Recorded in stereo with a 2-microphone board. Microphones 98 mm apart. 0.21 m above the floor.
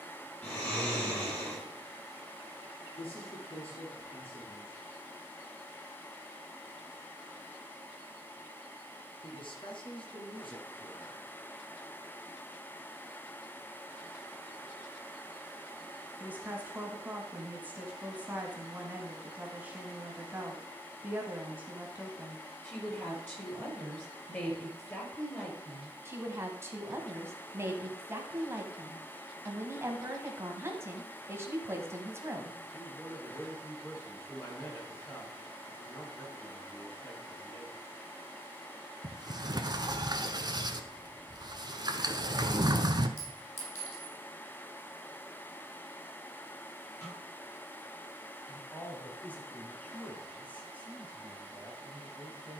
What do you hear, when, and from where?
0.4 s snoring: 25° left (ahead or behind), 6 m
3.0 s a man speaking: 70° left (ahead or behind), 3.5 m
9.2 s a man speaking: 60° left (ahead or behind), 2 m
16.2 s a woman speaking: 15° right (ahead or behind), 1.5 m
22.6 s a woman speaking: 20° left (ahead or behind), 4.5 m
26.1 s a woman speaking: 25° right (ahead or behind), 1.6 m
32.7 s a man speaking: 25° left (ahead or behind), 3 m
39.0 s a sliding door: 45° right (ahead or behind), 0.9 m
43.2 s a clink: 25° left (ahead or behind), 4 m
47.0 s a snare drum: 30° left (ahead or behind), 5.5 m
48.5 s a man speaking: 15° left (ahead or behind), 2 m